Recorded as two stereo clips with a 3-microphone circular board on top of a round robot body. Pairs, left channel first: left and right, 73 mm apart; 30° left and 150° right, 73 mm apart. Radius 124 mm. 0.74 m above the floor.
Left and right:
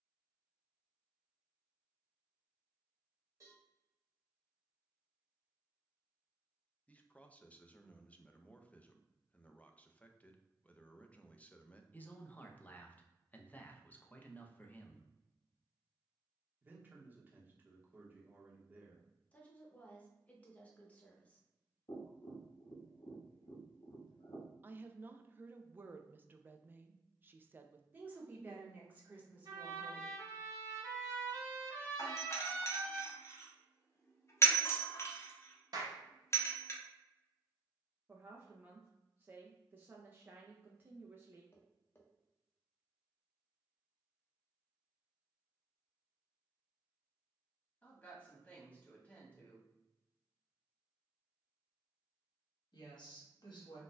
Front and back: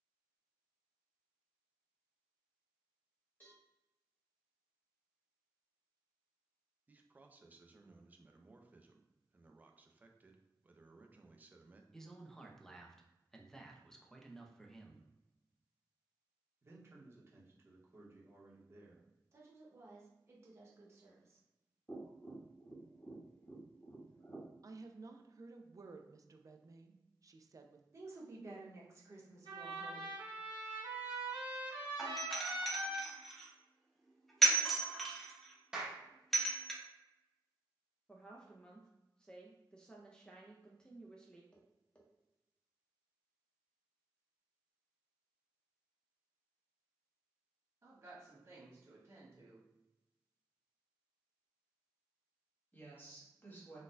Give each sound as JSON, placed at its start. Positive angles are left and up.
{"t": 3.4, "sound": "a cowbell", "azimuth_deg": -35, "distance_m": 0.8}
{"t": 6.9, "sound": "a man speaking", "azimuth_deg": 155, "distance_m": 0.5}
{"t": 11.9, "sound": "a man speaking", "azimuth_deg": 105, "distance_m": 0.7}
{"t": 16.6, "sound": "a man speaking", "azimuth_deg": -140, "distance_m": 1.1}
{"t": 19.3, "sound": "a woman speaking", "azimuth_deg": 160, "distance_m": 1.1}
{"t": 21.9, "sound": "tapping", "azimuth_deg": 90, "distance_m": 1.1}
{"t": 24.6, "sound": "a woman speaking", "azimuth_deg": -145, "distance_m": 0.5}
{"t": 27.9, "sound": "a woman speaking", "azimuth_deg": -140, "distance_m": 1.2}
{"t": 29.4, "sound": "a trumpet", "azimuth_deg": -140, "distance_m": 1.2}
{"t": 32.0, "sound": "a doorbell", "azimuth_deg": 115, "distance_m": 1.0}
{"t": 35.7, "sound": "a clap", "azimuth_deg": -75, "distance_m": 1.0}
{"t": 38.1, "sound": "a woman speaking", "azimuth_deg": -45, "distance_m": 0.6}
{"t": 41.5, "sound": "tapping", "azimuth_deg": 85, "distance_m": 1.0}
{"t": 47.8, "sound": "a woman speaking", "azimuth_deg": 165, "distance_m": 1.3}
{"t": 52.7, "sound": "a woman speaking", "azimuth_deg": 90, "distance_m": 1.3}